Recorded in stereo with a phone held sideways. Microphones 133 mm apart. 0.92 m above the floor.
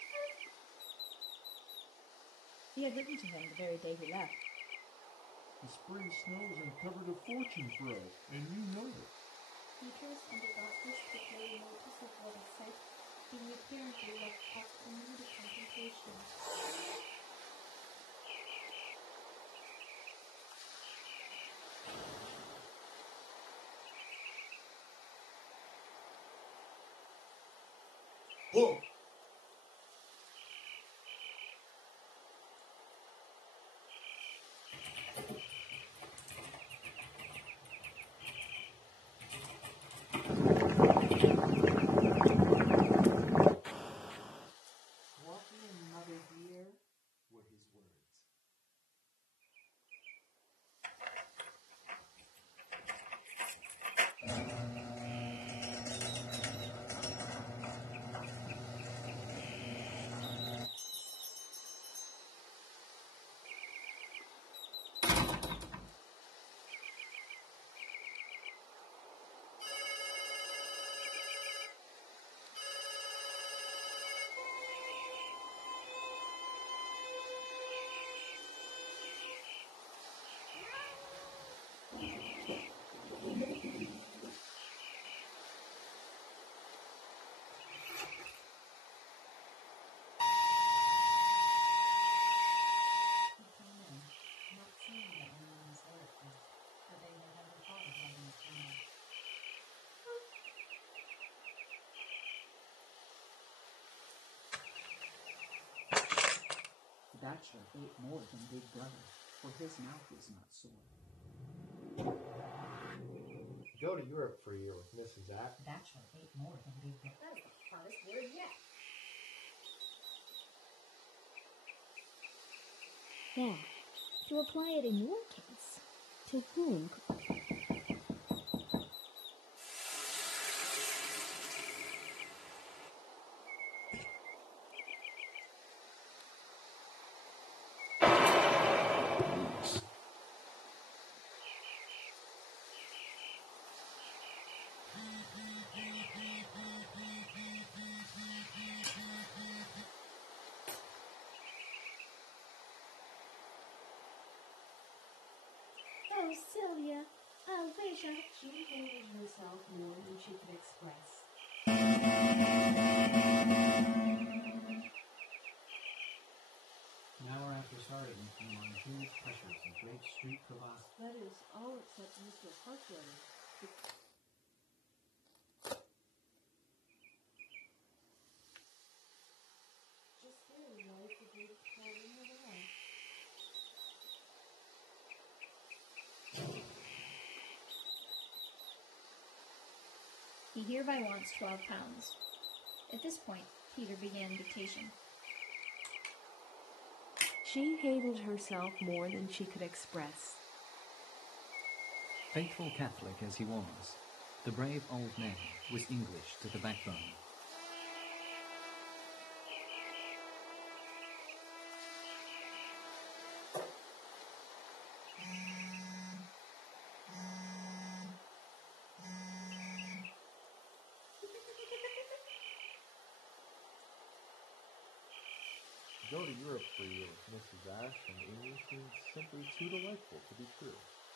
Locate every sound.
0.1 s a flute: 50° left (ahead or behind), 2.5 m
2.8 s a woman speaking: 35° left (ahead or behind), 1.4 m
5.6 s a man speaking: 60° right (ahead or behind), 1.6 m
9.8 s a woman speaking: 45° left (ahead or behind), 5 m
16.1 s a hiss: 25° left (ahead or behind), 2.5 m
21.9 s an explosion: 60° left (ahead or behind), 6 m
28.5 s a shout: 5° right (ahead or behind), 4 m
34.7 s typing on a keyboard: 55° left (ahead or behind), 3.5 m
40.3 s boiling: 15° right (ahead or behind), 0.7 m
43.6 s an explosion: 5° right (ahead or behind), 0.7 m
45.2 s a man speaking: 20° left (ahead or behind), 6.5 m
50.8 s keys jangling: 70° right (ahead or behind), 0.6 m
54.2 s a squeak: 20° left (ahead or behind), 0.7 m
60.8 s a bell: 30° left (ahead or behind), 7.5 m
65.0 s a door slam: 30° right (ahead or behind), 1.0 m
69.6 s a ringtone: 70° left (ahead or behind), 4.5 m
74.4 s a violin: 70° left (ahead or behind), 2.5 m
80.5 s a cat meowing: centre (ahead or behind), 1.6 m
81.9 s a toilet flushing: 45° left (ahead or behind), 8.5 m
87.5 s a zipper: 15° left (ahead or behind), 7 m
90.2 s a drill: 45° left (ahead or behind), 2.5 m
93.4 s a woman speaking: 20° left (ahead or behind), 7.5 m
100.0 s a flute: 10° right (ahead or behind), 0.7 m
104.5 s crushing: 5° right (ahead or behind), 1.1 m
107.1 s a woman speaking: 30° right (ahead or behind), 1.7 m
110.6 s a whoosh: 10° left (ahead or behind), 1.7 m
112.0 s a sliding door: 60° left (ahead or behind), 5.5 m
113.7 s a man speaking: 50° left (ahead or behind), 3 m
115.6 s a woman speaking: centre (ahead or behind), 7.5 m
117.2 s a woman speaking: 75° left (ahead or behind), 3.5 m
123.4 s a woman speaking: 45° left (ahead or behind), 0.6 m
127.1 s knocking: 45° right (ahead or behind), 1.0 m
129.6 s frying: centre (ahead or behind), 2.0 m
133.9 s a splash: 80° left, 1.5 m
138.0 s a drill: 10° right (ahead or behind), 0.6 m
144.8 s a phone buzzing: 40° left (ahead or behind), 8 m
148.8 s breaking glass: 15° left (ahead or behind), 3.5 m
150.7 s breaking glass: 75° left (ahead or behind), 4 m
156.1 s a woman speaking: 60° left (ahead or behind), 1.3 m
158.3 s a woman speaking: 50° left (ahead or behind), 6 m
161.7 s an alarm: 70° left (ahead or behind), 0.6 m
167.2 s a man speaking: 40° left (ahead or behind), 8.5 m
171.0 s a woman speaking: 30° right (ahead or behind), 1.6 m
173.8 s a crack: 30° left (ahead or behind), 1.1 m
180.2 s a woman speaking: 55° left (ahead or behind), 5 m
186.3 s an explosion: 65° left (ahead or behind), 5.5 m
190.6 s a woman speaking: 70° left (ahead or behind), 1.5 m
195.8 s crushing: 85° left, 3.5 m
197.4 s a woman speaking: centre (ahead or behind), 1.0 m
202.3 s a man speaking: 10° left (ahead or behind), 0.9 m
207.5 s a trumpet: 80° left, 4.5 m
213.5 s a thud: 30° left (ahead or behind), 4.5 m
215.2 s a phone buzzing: 25° left (ahead or behind), 4 m
221.2 s laughter: 80° left, 3.5 m
226.0 s a man speaking: 40° left (ahead or behind), 1.1 m